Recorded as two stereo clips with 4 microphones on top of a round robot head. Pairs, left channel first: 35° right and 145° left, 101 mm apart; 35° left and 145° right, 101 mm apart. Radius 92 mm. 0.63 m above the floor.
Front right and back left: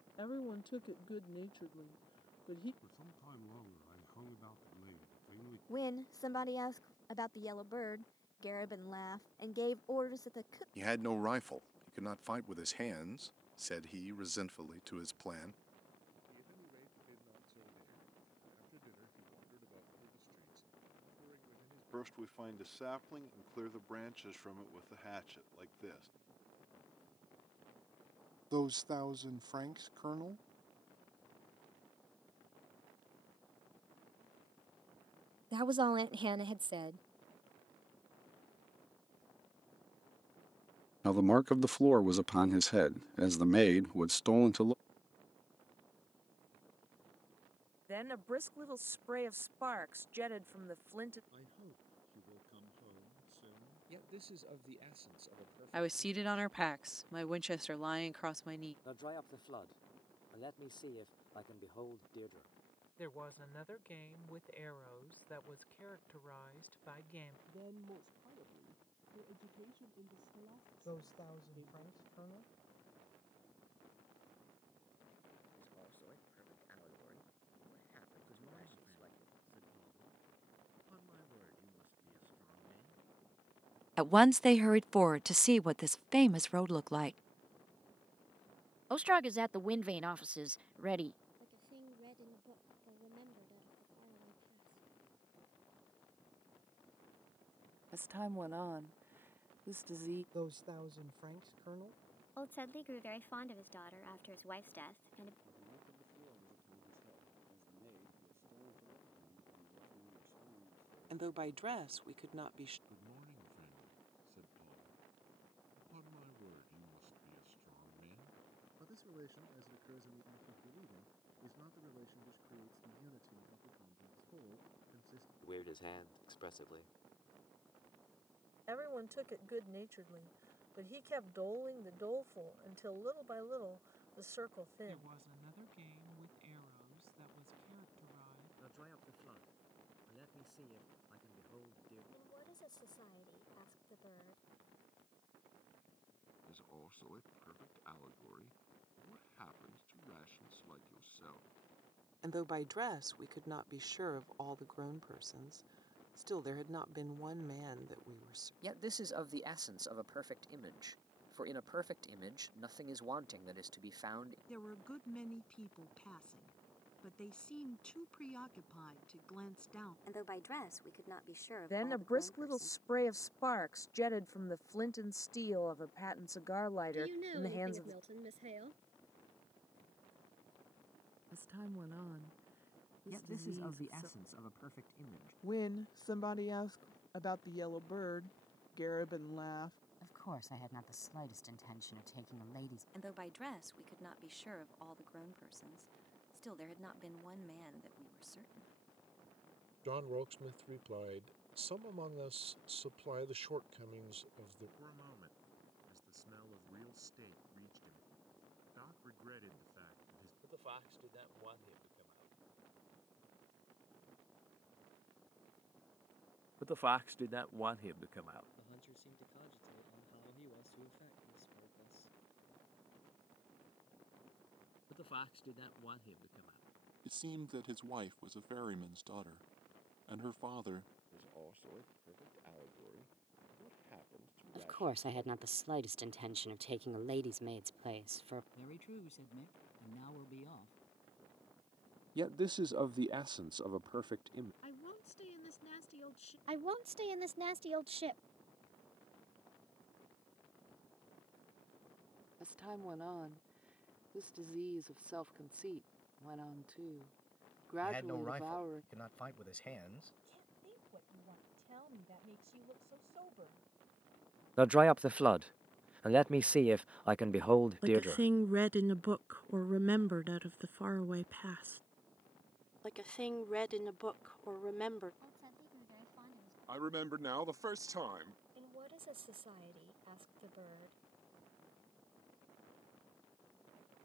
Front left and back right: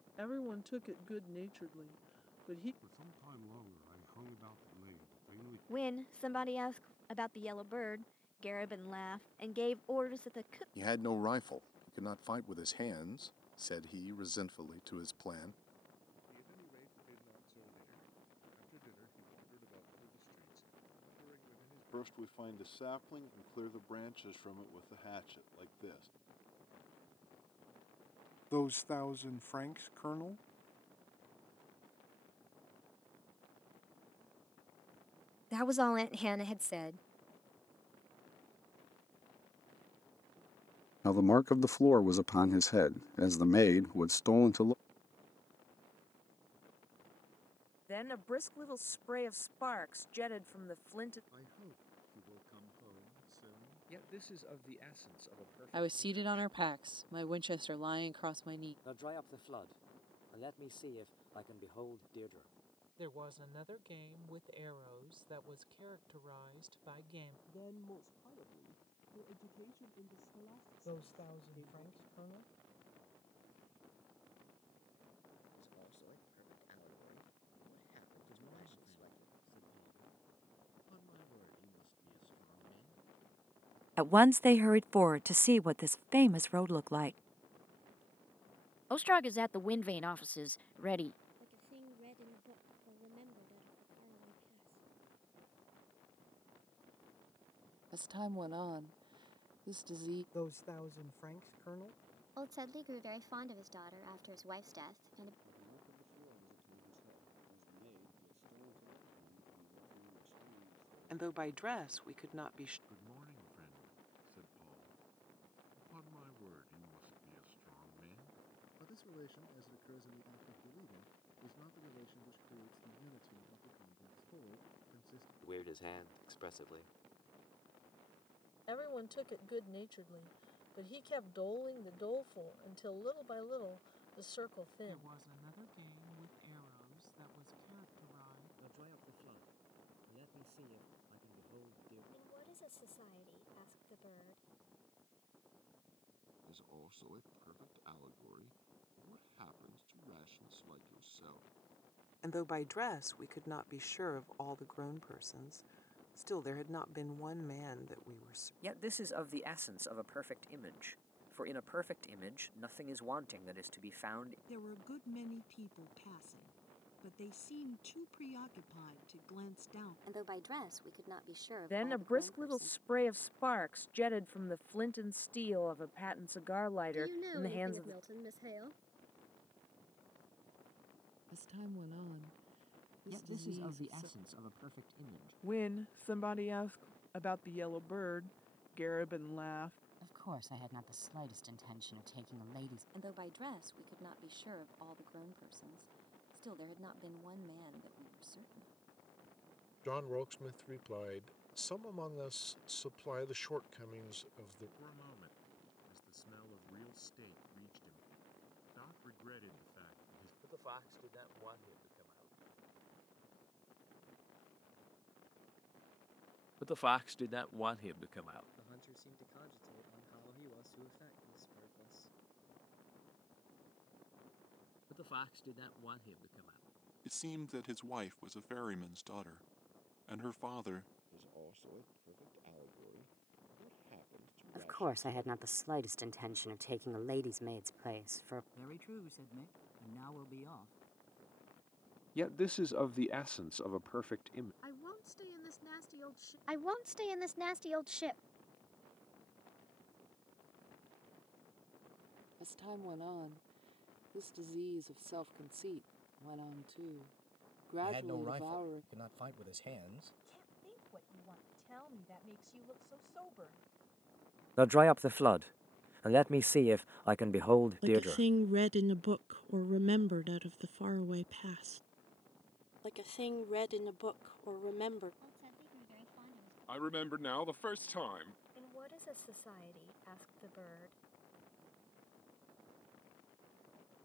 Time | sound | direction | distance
0.2 | a woman speaking | 55° right | ?
2.8 | a man speaking | 90° right | ?
5.7 | a woman speaking | 35° right | ?
10.8 | a man speaking | 55° left | ?
16.3 | a man speaking | 90° left | ?
21.9 | a man speaking | 55° left | ?
28.5 | a man speaking | 105° left | ?
35.5 | a woman speaking | 130° left | ?
41.0 | a man speaking | 55° left | ?
47.9 | a woman speaking | 90° left | ?
51.3 | a man speaking | 160° left | ?
53.9 | a man speaking | 115° left | ?
55.7 | a woman speaking | 130° right | ?
58.9 | a man speaking | straight ahead | ?
63.0 | a woman speaking | 110° right | ?
67.5 | a woman speaking | 95° left | ?
70.8 | a man speaking | 15° left | ?
75.5 | a man speaking | 40° left | ?
78.3 | a man speaking | 70° left | ?
84.0 | a woman speaking | 135° right | ?
88.9 | a man speaking | 85° left | ?
91.4 | a woman speaking | 170° right | ?
97.9 | a woman speaking | 155° right | ?
100.3 | a man speaking | 100° left | ?
102.4 | a woman speaking | 100° right | ?
105.4 | a man speaking | 150° right | ?
111.1 | a woman speaking | 140° left | ?
112.9 | a man speaking | 140° left | ?
118.8 | a man speaking | 85° left | ?
125.4 | a man speaking | straight ahead | ?
128.7 | a woman speaking | 80° left | ?
134.9 | a woman speaking | 165° left | ?
138.6 | a man speaking | 130° right | ?
142.1 | a woman speaking | 15° left | ?
146.5 | a man speaking | 110° right | ?
152.2 | a woman speaking | 95° left | ?
158.6 | a man speaking | 160° left | ?
164.5 | a woman speaking | 45° left | ?
170.1 | a woman speaking | 95° right | ?
171.7 | a woman speaking | 20° right | ?
176.9 | a woman speaking | 160° left | ?
181.3 | a woman speaking | 145° right | ?
183.1 | a man speaking | 100° right | ?
185.4 | a woman speaking | 30° right | ?
190.0 | a woman speaking | 95° right | ?
192.9 | a woman speaking | 125° right | ?
199.8 | a man speaking | 120° left | ?
204.8 | a man speaking | 90° left | ?
210.4 | a man speaking | 160° left | ?
216.6 | a man speaking | 130° left | ?
218.6 | a man speaking | 20° right | ?
224.9 | a man speaking | 5° right | ?
227.1 | a man speaking | 130° left | ?
231.1 | a man speaking | 140° right | ?
234.6 | a woman speaking | 150° left | ?
238.6 | a man speaking | 35° right | ?
242.2 | a man speaking | 115° left | ?
244.6 | a woman speaking | 25° right | ?
246.5 | a woman speaking | 135° left | ?
252.4 | a woman speaking | 140° right | ?
257.8 | a man speaking | 115° right | ?
260.2 | a woman speaking | 130° left | ?
264.6 | a man speaking | 160° right | ?
267.8 | a woman speaking | 145° right | ?
272.8 | a woman speaking | 45° left | ?
275.2 | a woman speaking | 160° right | ?
276.7 | a man speaking | 105° left | ?
278.6 | a woman speaking | 110° left | ?